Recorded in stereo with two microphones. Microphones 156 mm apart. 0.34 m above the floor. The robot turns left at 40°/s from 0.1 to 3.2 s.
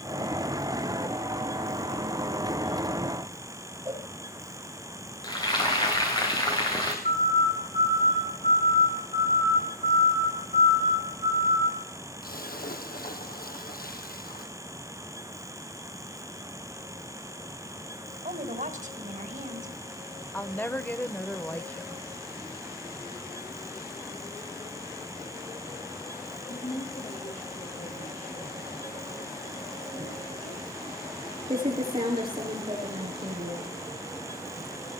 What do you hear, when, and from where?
3.9 s a cowbell: 20° right (ahead or behind), 8.5 m
5.2 s frying: 25° left (ahead or behind), 8.5 m
7.0 s a siren: 70° left (ahead or behind), 9 m; by 11.7 s 85° left, 12.5 m
12.2 s a splash: 80° left, 3 m
18.2 s a woman speaking: 60° right (ahead or behind), 2.5 m
20.3 s a woman speaking: 10° left (ahead or behind), 1.0 m
26.5 s a woman speaking: 60° left (ahead or behind), 7.5 m
30.0 s typing on a keyboard: 30° right (ahead or behind), 8 m